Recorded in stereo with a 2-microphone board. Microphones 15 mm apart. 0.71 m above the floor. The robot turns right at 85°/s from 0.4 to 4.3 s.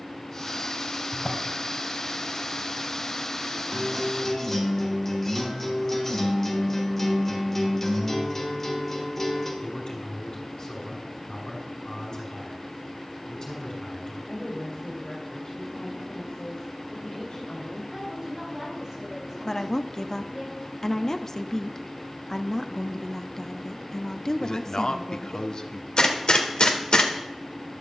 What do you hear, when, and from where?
1.1 s a drawer: 30° left (ahead or behind), 2 m; by 1.6 s 10° right (ahead or behind), 2 m
3.7 s a guitar: 30° right, 3 m; by 9.5 s 20° left, 3 m
9.6 s a man speaking: 40° left (ahead or behind), 5.5 m
14.3 s a woman speaking: 55° left (ahead or behind), 3.5 m
17.9 s a woman speaking: 35° right (ahead or behind), 7 m
19.4 s a woman speaking: 25° left (ahead or behind), 0.9 m
24.4 s a man speaking: 45° left (ahead or behind), 1.3 m
26.0 s a gunshot: 55° left (ahead or behind), 1.8 m